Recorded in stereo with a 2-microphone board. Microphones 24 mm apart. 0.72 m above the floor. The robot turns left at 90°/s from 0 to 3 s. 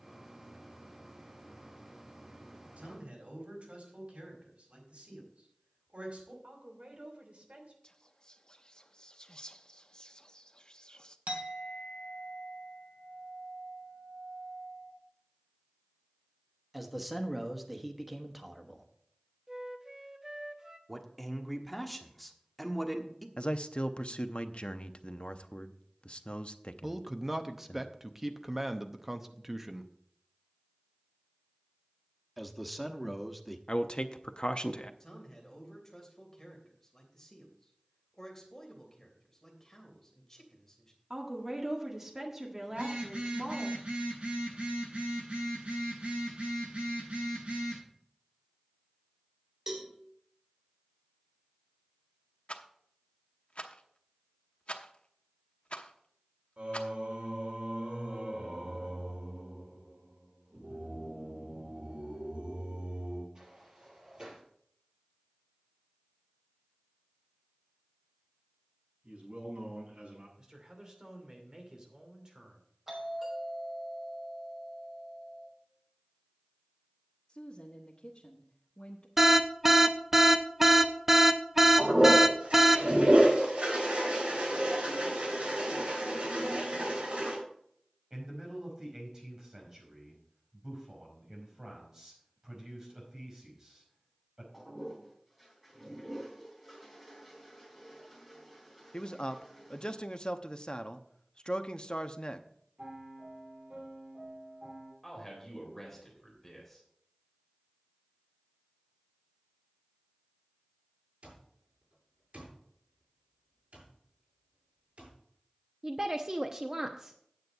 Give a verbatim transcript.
Some had over trustful characters, like the seals, or explore. I'll go right over to Spencer. As the sun rose, the heat became intolerable. What angry passions, and what an... As I still pursued my journey to the northward, the snows thickened. Hull could not expect to keep command of the Constitution. As the sun rose, the... I will take the precaution to act. Some had over trustful characters, like the seals, or exploitable characters, like cows and chickens and... I'll go right over to Spencerville after tomorrow. He is well known as an... Mister Heatherstone may make his own turn. Susan in the kitchen went... In the middle of the eighteenth century, Buffon in France produced a thesis. A He was up, adjusting herself to the saddle, stroking Star's neck. I'll have you arrested for this. You'd better see what she wants.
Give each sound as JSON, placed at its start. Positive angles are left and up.
{"t": 2.8, "sound": "a man speaking", "side_deg": -75, "distance_m": 5.0}
{"t": 6.4, "sound": "a woman speaking", "side_deg": -75, "distance_m": 3.0}
{"t": 7.8, "sound": "whispering", "side_deg": 30, "distance_m": 0.8}
{"t": 11.3, "sound": "a clink", "side_deg": -85, "distance_m": 2.5}
{"t": 16.7, "sound": "a man speaking", "side_deg": -5, "distance_m": 1.2}
{"t": 19.5, "sound": "a flute", "side_deg": -30, "distance_m": 0.9}
{"t": 20.9, "sound": "a man speaking", "side_deg": 0, "distance_m": 1.4}
{"t": 23.4, "sound": "a man speaking", "side_deg": 50, "distance_m": 0.7}
{"t": 26.8, "sound": "a man speaking", "side_deg": -15, "distance_m": 0.7}
{"t": 32.4, "sound": "a man speaking", "side_deg": 0, "distance_m": 1.0}
{"t": 33.7, "sound": "a man speaking", "side_deg": 40, "distance_m": 0.6}
{"t": 35.0, "sound": "a man speaking", "side_deg": 20, "distance_m": 3.0}
{"t": 41.1, "sound": "a woman speaking", "side_deg": -20, "distance_m": 1.9}
{"t": 42.7, "sound": "a phone buzzing", "side_deg": -70, "distance_m": 7.5}
{"t": 49.7, "sound": "a cowbell", "side_deg": -20, "distance_m": 2.5}
{"t": 52.5, "sound": "a rattle", "side_deg": 60, "distance_m": 0.9}
{"t": 56.6, "sound": "singing", "side_deg": -70, "distance_m": 3.0}
{"t": 63.4, "sound": "a sliding door", "side_deg": -25, "distance_m": 4.5}
{"t": 69.0, "sound": "a man speaking", "side_deg": -75, "distance_m": 7.0}
{"t": 70.4, "sound": "a man speaking", "side_deg": -35, "distance_m": 3.0}
{"t": 72.9, "sound": "a doorbell", "side_deg": -15, "distance_m": 6.0}
{"t": 77.3, "sound": "a woman speaking", "side_deg": 50, "distance_m": 1.4}
{"t": 79.2, "sound": "an alarm", "side_deg": -15, "distance_m": 0.7}
{"t": 81.8, "sound": "a toilet flushing", "side_deg": -70, "distance_m": 4.5}
{"t": 88.1, "sound": "a man speaking", "side_deg": -25, "distance_m": 5.0}
{"t": 94.5, "sound": "a toilet flushing", "side_deg": -5, "distance_m": 3.5}
{"t": 98.9, "sound": "a man speaking", "side_deg": 40, "distance_m": 0.8}
{"t": 102.8, "sound": "a piano", "side_deg": -50, "distance_m": 3.5}
{"t": 105.0, "sound": "a man speaking", "side_deg": 10, "distance_m": 4.0}
{"t": 111.2, "sound": "an alarm clock", "side_deg": -85, "distance_m": 6.5}
{"t": 115.8, "sound": "a woman speaking", "side_deg": -35, "distance_m": 0.6}